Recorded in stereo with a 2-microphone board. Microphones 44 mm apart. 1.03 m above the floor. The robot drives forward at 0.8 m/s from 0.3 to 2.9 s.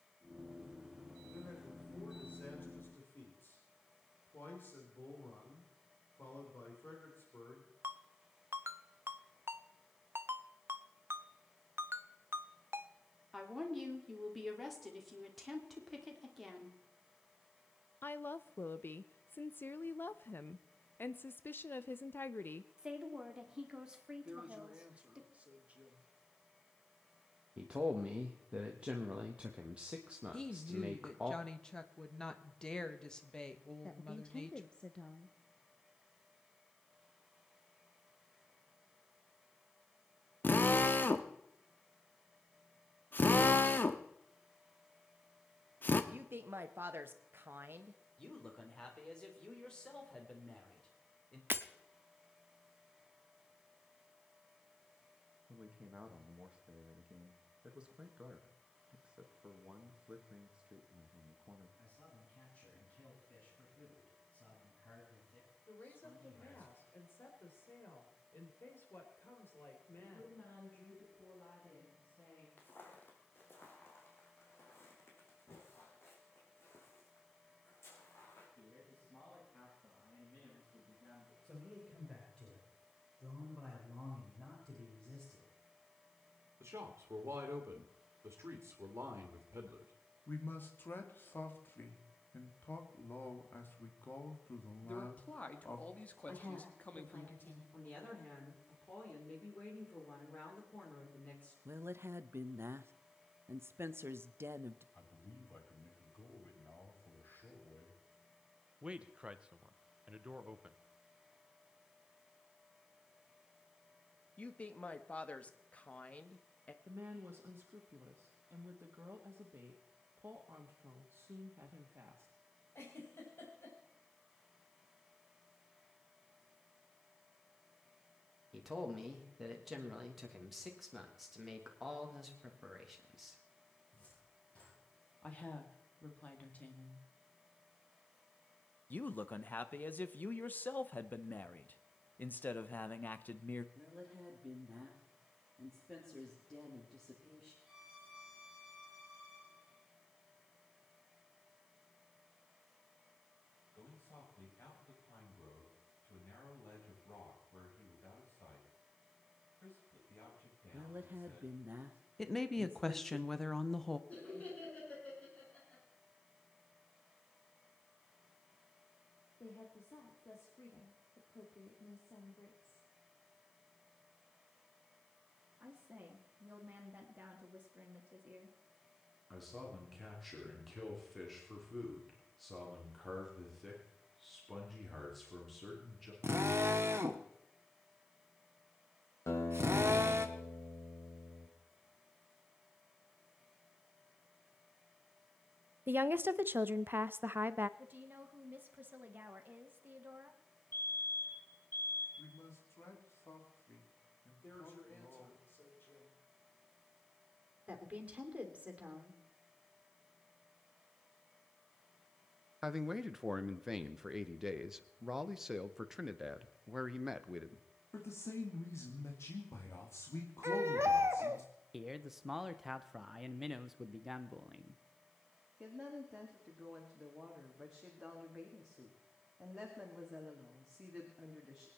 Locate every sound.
1.3 s a man speaking: 40° left (ahead or behind), 4.5 m; by 7.7 s 55° left (ahead or behind), 3.5 m
7.8 s a ringtone: 60° right (ahead or behind), 0.6 m
13.3 s a woman speaking: centre (ahead or behind), 2.5 m
18.0 s a woman speaking: 50° left (ahead or behind), 0.6 m
22.8 s a woman speaking: 15° right (ahead or behind), 1.9 m
24.2 s a woman speaking: 30° right (ahead or behind), 2 m
27.6 s a man speaking: 30° right (ahead or behind), 1.1 m
30.3 s a woman speaking: 20° left (ahead or behind), 1.1 m
33.8 s a woman speaking: 20° left (ahead or behind), 0.8 m
40.4 s a drill: 50° left (ahead or behind), 0.8 m
46.1 s a woman speaking: 55° right (ahead or behind), 1.2 m
48.2 s a man speaking: 20° left (ahead or behind), 3 m
51.5 s breaking glass: 50° right (ahead or behind), 0.7 m
55.5 s a man speaking: 25° right (ahead or behind), 1.7 m
61.8 s a man speaking: 35° left (ahead or behind), 9.5 m
65.7 s a woman speaking: 50° left (ahead or behind), 3.5 m
69.9 s a woman speaking: 40° left (ahead or behind), 9 m
72.6 s footsteps: 50° left (ahead or behind), 3 m; by 78.5 s 80° left, 5.5 m
78.6 s a man speaking: 40° left (ahead or behind), 10 m
81.4 s a man speaking: 15° left (ahead or behind), 3.5 m
86.6 s a man speaking: 80° right, 1.8 m
90.3 s a man speaking: 50° left (ahead or behind), 2.0 m
94.8 s a man speaking: 30° left (ahead or behind), 1.7 m
96.3 s a woman speaking: 45° left (ahead or behind), 5 m
97.7 s a woman speaking: 35° left (ahead or behind), 3.5 m
101.7 s a woman speaking: 65° right (ahead or behind), 0.7 m
104.9 s a man speaking: 45° left (ahead or behind), 7.5 m
108.8 s a man speaking: 25° right (ahead or behind), 0.8 m
114.4 s a woman speaking: 30° left (ahead or behind), 1.0 m
116.8 s a woman speaking: 55° right (ahead or behind), 1.5 m
122.8 s a giggle: 70° left (ahead or behind), 4 m
128.5 s a man speaking: 5° right (ahead or behind), 1.5 m
133.9 s a cupboard door: 30° left (ahead or behind), 9 m
135.2 s a woman speaking: 35° left (ahead or behind), 1.9 m
138.9 s a man speaking: 40° left (ahead or behind), 0.7 m
143.8 s a woman speaking: 10° left (ahead or behind), 2.5 m
147.6 s a violin: centre (ahead or behind), 9.5 m
153.7 s a man speaking: 55° left (ahead or behind), 6.5 m
160.7 s a woman speaking: 45° right (ahead or behind), 1.0 m
162.2 s a woman speaking: 5° left (ahead or behind), 0.8 m
164.1 s laughter: 35° left (ahead or behind), 10 m
169.4 s a woman speaking: 75° left (ahead or behind), 1.8 m
175.6 s a woman speaking: 30° right (ahead or behind), 1.6 m
179.3 s a man speaking: 5° left (ahead or behind), 3 m
186.2 s a drill: 70° right (ahead or behind), 1.1 m
189.3 s a guitar: 85° left, 3.5 m
195.9 s a woman speaking: 55° right (ahead or behind), 0.6 m
197.8 s a woman speaking: 45° right (ahead or behind), 1.6 m
200.7 s a fire alarm: 60° left (ahead or behind), 6 m
202.2 s a man speaking: 65° left (ahead or behind), 3 m
204.4 s a woman speaking: 60° left (ahead or behind), 3.5 m
207.7 s a woman speaking: 35° right (ahead or behind), 3 m
212.6 s a man speaking: 10° right (ahead or behind), 0.8 m
217.9 s a man speaking: 75° left (ahead or behind), 2 m
220.4 s a baby crying: 80° right, 1.0 m
221.7 s a man speaking: 10° right (ahead or behind), 0.7 m
225.6 s a woman speaking: 5° right (ahead or behind), 2 m